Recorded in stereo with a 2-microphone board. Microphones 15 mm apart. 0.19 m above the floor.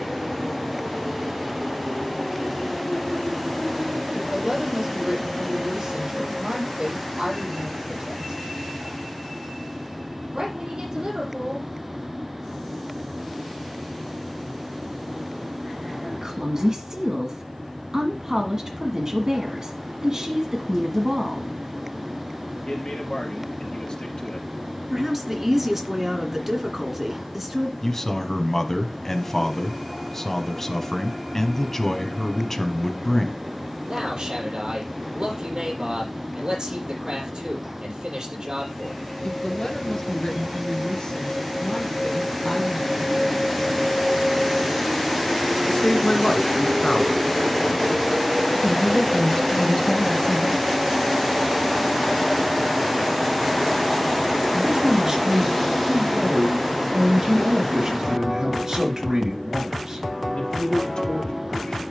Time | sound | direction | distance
4.1 | a woman speaking | 60° right (ahead or behind) | 6 m
10.3 | a woman speaking | 70° right (ahead or behind) | 5 m
16.0 | a woman speaking | 40° right (ahead or behind) | 1.4 m
22.6 | a man speaking | 60° left (ahead or behind) | 3 m
24.9 | a woman speaking | 20° right (ahead or behind) | 2.5 m
27.8 | a man speaking | 20° left (ahead or behind) | 1.0 m
33.9 | a man speaking | 60° right (ahead or behind) | 5 m
39.2 | a woman speaking | 65° left (ahead or behind) | 3 m
45.7 | a man speaking | 50° left (ahead or behind) | 2 m
48.6 | a woman speaking | 60° left (ahead or behind) | 3 m
54.5 | a man speaking | 45° right (ahead or behind) | 3.5 m
60.3 | a man speaking | 65° left (ahead or behind) | 3 m